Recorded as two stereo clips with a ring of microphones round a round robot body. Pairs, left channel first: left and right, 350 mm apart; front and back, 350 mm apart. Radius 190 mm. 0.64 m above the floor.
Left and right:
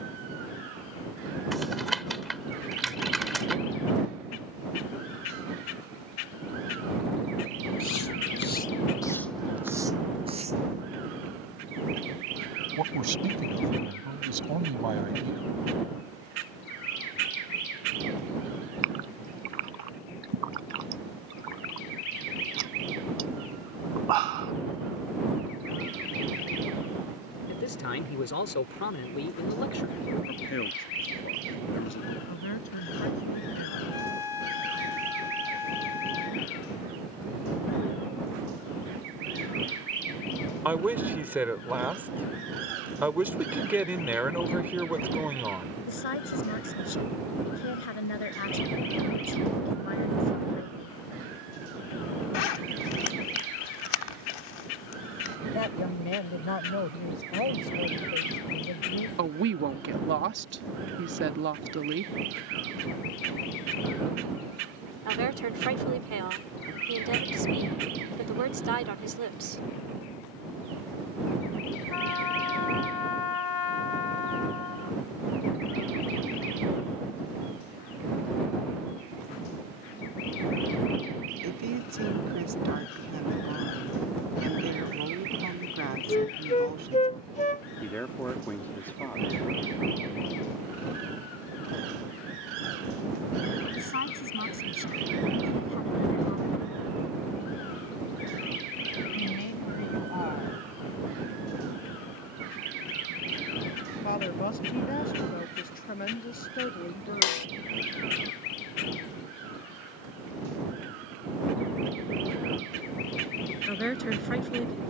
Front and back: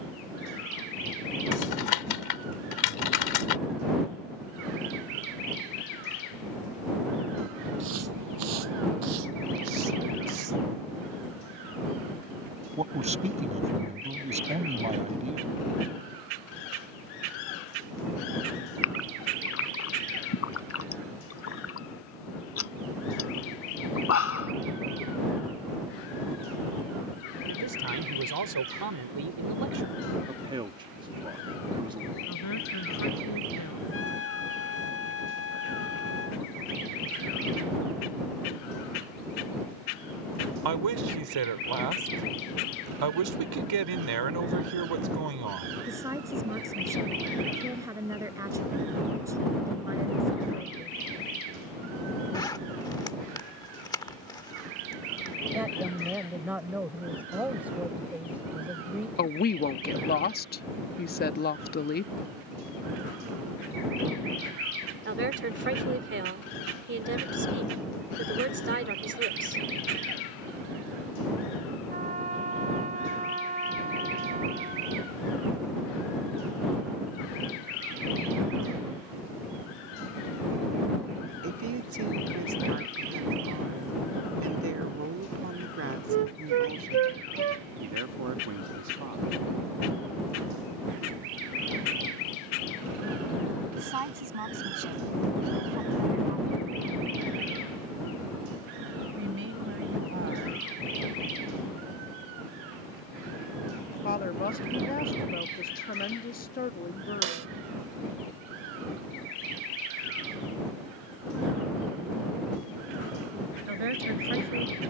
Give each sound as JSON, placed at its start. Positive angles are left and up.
{"t": 1.5, "sound": "typing on a keyboard", "azimuth_deg": 0}
{"t": 7.7, "sound": "footsteps", "azimuth_deg": 115}
{"t": 12.8, "sound": "a man speaking", "azimuth_deg": -110}
{"t": 18.8, "sound": "a gasp", "azimuth_deg": -50}
{"t": 27.5, "sound": "a man speaking", "azimuth_deg": 135}
{"t": 30.3, "sound": "a man speaking", "azimuth_deg": 110}
{"t": 32.3, "sound": "a woman speaking", "azimuth_deg": 50}
{"t": 33.9, "sound": "a trumpet", "azimuth_deg": 60}
{"t": 40.6, "sound": "a man speaking", "azimuth_deg": -175}
{"t": 45.9, "sound": "a woman speaking", "azimuth_deg": 95}
{"t": 52.3, "sound": "a zipper", "azimuth_deg": 80}
{"t": 55.5, "sound": "a woman speaking", "azimuth_deg": 95}
{"t": 59.2, "sound": "a woman speaking", "azimuth_deg": -50}
{"t": 65.0, "sound": "a woman speaking", "azimuth_deg": -125}
{"t": 71.9, "sound": "a trumpet", "azimuth_deg": 110}
{"t": 81.4, "sound": "a woman speaking", "azimuth_deg": -130}
{"t": 86.1, "sound": "a flute", "azimuth_deg": 160}
{"t": 87.8, "sound": "a man speaking", "azimuth_deg": 175}
{"t": 93.7, "sound": "a woman speaking", "azimuth_deg": 145}
{"t": 99.1, "sound": "a woman speaking", "azimuth_deg": 120}
{"t": 104.0, "sound": "a woman speaking", "azimuth_deg": 45}
{"t": 107.2, "sound": "a snare drum", "azimuth_deg": 120}
{"t": 113.7, "sound": "a woman speaking", "azimuth_deg": 180}